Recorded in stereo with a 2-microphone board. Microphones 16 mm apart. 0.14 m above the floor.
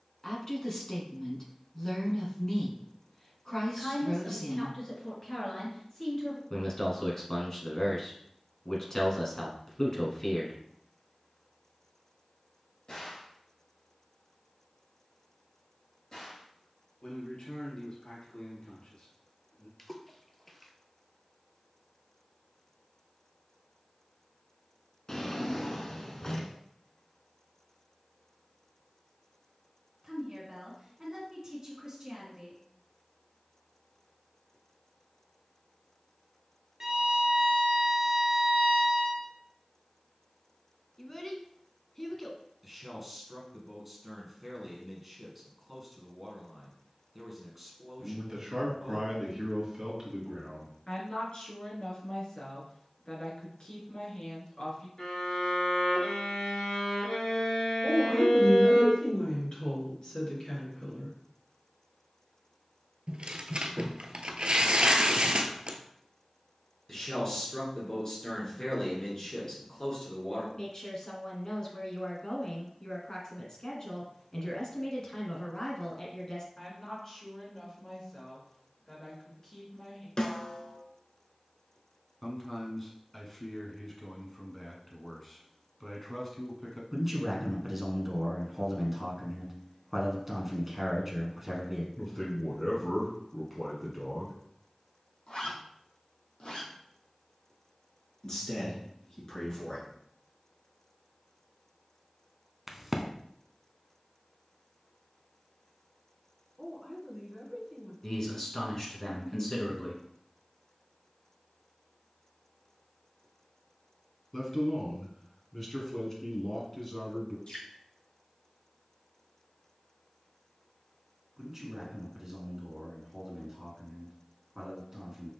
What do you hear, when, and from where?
0.2 s a woman speaking: 30° left (ahead or behind), 1.3 m
3.7 s a woman speaking: 25° left (ahead or behind), 2.5 m
6.5 s a man speaking: 25° left (ahead or behind), 1.1 m
12.9 s a gunshot: 40° left (ahead or behind), 2.5 m
17.0 s a man speaking: 65° left (ahead or behind), 2.5 m
19.8 s a splash: 20° left (ahead or behind), 0.8 m
25.1 s a drawer: 35° left (ahead or behind), 0.8 m
30.0 s a woman speaking: 25° right (ahead or behind), 1.6 m
36.8 s a violin: 40° right (ahead or behind), 0.8 m
41.0 s a child speaking: 20° left (ahead or behind), 0.7 m
42.6 s a man speaking: 10° right (ahead or behind), 1.3 m
48.0 s a man speaking: 35° right (ahead or behind), 2 m
50.9 s a woman speaking: 50° left (ahead or behind), 1.7 m
55.0 s a violin: 55° left (ahead or behind), 2.5 m
57.8 s a woman speaking: 50° left (ahead or behind), 2.5 m
63.1 s tearing paper: 75° right (ahead or behind), 0.5 m
66.9 s a man speaking: 30° left (ahead or behind), 2.0 m
70.6 s a woman speaking: 35° left (ahead or behind), 1.2 m
76.6 s a woman speaking: 25° left (ahead or behind), 2 m
80.2 s a snare drum: 50° left (ahead or behind), 0.7 m
82.2 s a man speaking: 10° left (ahead or behind), 1.0 m
86.9 s a man speaking: 10° right (ahead or behind), 1.1 m
92.0 s a man speaking: 5° left (ahead or behind), 1.1 m
95.3 s a zipper: 70° left (ahead or behind), 2.5 m
98.2 s a man speaking: 45° left (ahead or behind), 2 m
102.7 s a crack: 10° right (ahead or behind), 0.6 m
106.6 s a woman speaking: 5° left (ahead or behind), 1.3 m
108.0 s a man speaking: 25° left (ahead or behind), 1.6 m
114.3 s a man speaking: 15° left (ahead or behind), 1.3 m
117.5 s dripping: 65° left (ahead or behind), 2 m
121.4 s a man speaking: 25° right (ahead or behind), 1.8 m